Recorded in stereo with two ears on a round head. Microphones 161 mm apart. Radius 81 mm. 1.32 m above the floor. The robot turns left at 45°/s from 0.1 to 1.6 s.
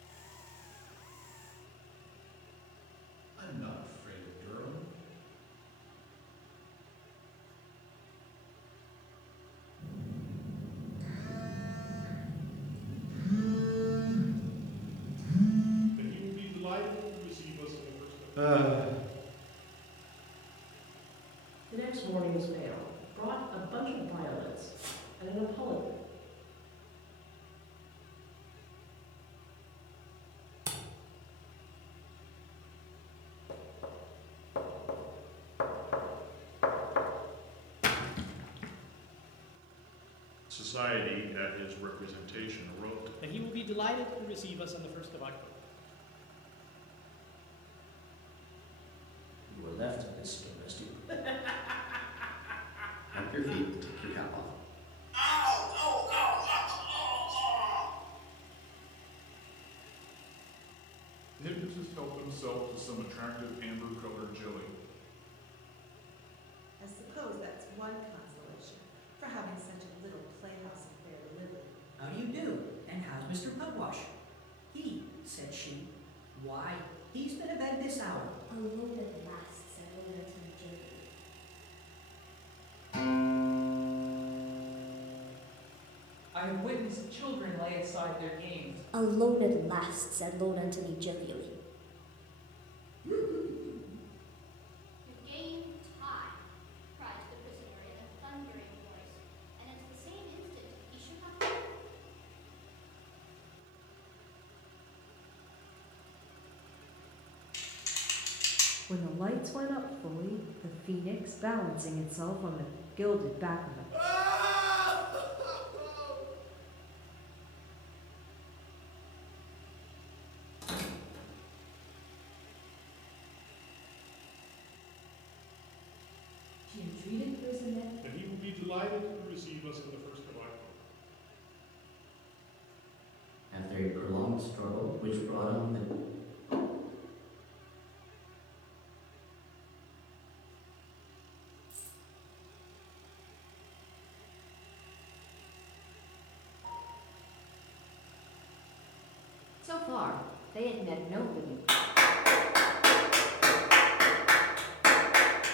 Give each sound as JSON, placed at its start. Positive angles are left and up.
{"t": 3.4, "sound": "a man speaking", "side_deg": -70, "distance_m": 2.5}
{"t": 9.8, "sound": "a phone buzzing", "side_deg": -35, "distance_m": 1.2}
{"t": 16.0, "sound": "a man speaking", "side_deg": -40, "distance_m": 1.1}
{"t": 18.4, "sound": "laughter", "side_deg": -75, "distance_m": 0.8}
{"t": 21.7, "sound": "a woman speaking", "side_deg": -65, "distance_m": 2.5}
{"t": 24.8, "sound": "a whoosh", "side_deg": -30, "distance_m": 1.5}
{"t": 30.7, "sound": "a camera shutter", "side_deg": -15, "distance_m": 0.8}
{"t": 33.5, "sound": "knocking", "side_deg": 65, "distance_m": 0.6}
{"t": 37.8, "sound": "a splash", "side_deg": 45, "distance_m": 0.6}
{"t": 40.5, "sound": "a man speaking", "side_deg": -70, "distance_m": 0.9}
{"t": 43.2, "sound": "a man speaking", "side_deg": 40, "distance_m": 0.6}
{"t": 49.5, "sound": "a man speaking", "side_deg": -60, "distance_m": 1.5}
{"t": 51.1, "sound": "laughter", "side_deg": 0, "distance_m": 1.1}
{"t": 53.1, "sound": "a man speaking", "side_deg": 70, "distance_m": 1.2}
{"t": 55.1, "sound": "a shout", "side_deg": -40, "distance_m": 3.0}
{"t": 61.4, "sound": "a man speaking", "side_deg": -10, "distance_m": 1.4}
{"t": 66.8, "sound": "a woman speaking", "side_deg": -35, "distance_m": 1.2}
{"t": 72.0, "sound": "a man speaking", "side_deg": -65, "distance_m": 1.5}
{"t": 78.5, "sound": "a woman speaking", "side_deg": 20, "distance_m": 3.0}
{"t": 82.9, "sound": "a guitar", "side_deg": 25, "distance_m": 3.0}
{"t": 86.3, "sound": "a woman speaking", "side_deg": -30, "distance_m": 2.0}
{"t": 88.9, "sound": "a woman speaking", "side_deg": -25, "distance_m": 0.5}
{"t": 93.0, "sound": "laughter", "side_deg": -35, "distance_m": 1.5}
{"t": 95.1, "sound": "a woman speaking", "side_deg": -30, "distance_m": 1.5}
{"t": 101.4, "sound": "a snare drum", "side_deg": -65, "distance_m": 1.3}
{"t": 107.5, "sound": "typing on a keyboard", "side_deg": 20, "distance_m": 1.1}
{"t": 108.9, "sound": "a woman speaking", "side_deg": -10, "distance_m": 0.6}
{"t": 113.9, "sound": "crying", "side_deg": -70, "distance_m": 0.9}
{"t": 120.6, "sound": "tearing paper", "side_deg": 0, "distance_m": 1.8}
{"t": 126.7, "sound": "a woman speaking", "side_deg": 10, "distance_m": 1.7}
{"t": 128.0, "sound": "a man speaking", "side_deg": -35, "distance_m": 1.1}
{"t": 133.5, "sound": "a man speaking", "side_deg": -80, "distance_m": 2.5}
{"t": 135.9, "sound": "dishes clattering", "side_deg": 35, "distance_m": 1.1}
{"t": 141.7, "sound": "keys jangling", "side_deg": -65, "distance_m": 1.5}
{"t": 146.6, "sound": "a piano", "side_deg": -70, "distance_m": 2.5}
{"t": 149.6, "sound": "a woman speaking", "side_deg": 5, "distance_m": 0.9}
{"t": 151.7, "sound": "a clap", "side_deg": 10, "distance_m": 2.5}